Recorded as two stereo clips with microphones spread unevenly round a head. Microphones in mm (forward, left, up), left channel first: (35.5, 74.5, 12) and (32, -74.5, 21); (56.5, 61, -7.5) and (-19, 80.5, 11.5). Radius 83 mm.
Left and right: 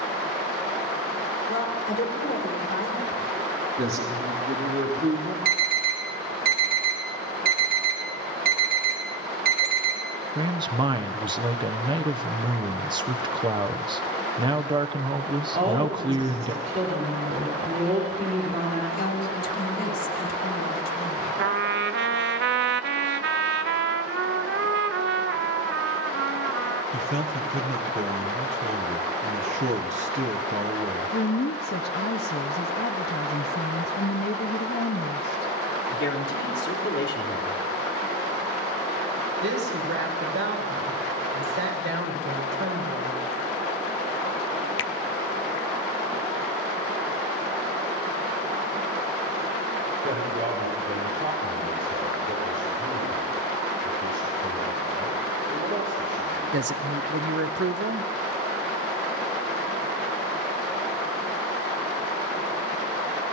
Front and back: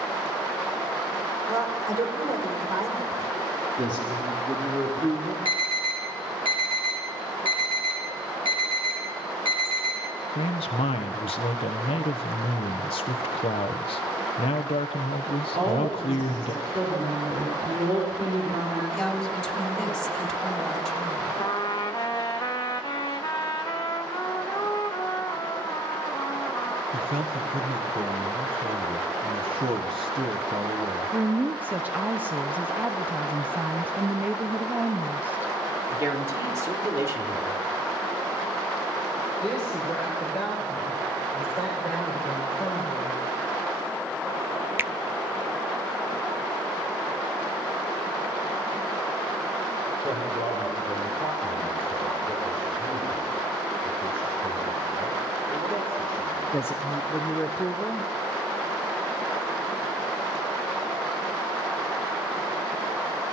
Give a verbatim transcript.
Well, I don't know, can you try it? Does Ron give you approval? Graham's mind was like a night of moon and swift clouds, now dark and hopeless, oh, now clear and bright. The old Queen Rana held between this and eternal return. He felt he could not go on much longer, and the shore was still far away. Remove such eyesores as advertising signs from the neighborhood of Elmhurst. Guaranteed circulation here. This is wrapped about me. I sat down again, trembling. Well, he was obviously going to talk to him, so what was she doing? What was she doing? What else did she do? Does it not give your approval?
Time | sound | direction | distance
1.5 | a woman speaking | 130° left | 5.5 m
3.8 | a man speaking | 130° right | 4 m
5.5 | an alarm | 130° right | 5.5 m
10.3 | a man speaking | 35° right | 1.2 m
15.5 | a woman speaking | 140° right | 6 m
18.9 | a woman speaking | 70° left | 6 m
21.4 | a trumpet | 85° right | 1.0 m
26.9 | a man speaking | 145° right | 1.6 m
31.1 | a woman speaking | 110° left | 0.7 m
35.9 | a woman speaking | 120° left | 4 m
39.4 | a woman speaking | 105° right | 7 m
44.8 | a finger snap | 105° left | 0.9 m
50.0 | a man speaking | 130° right | 6.5 m
56.5 | a man speaking | 95° right | 0.9 m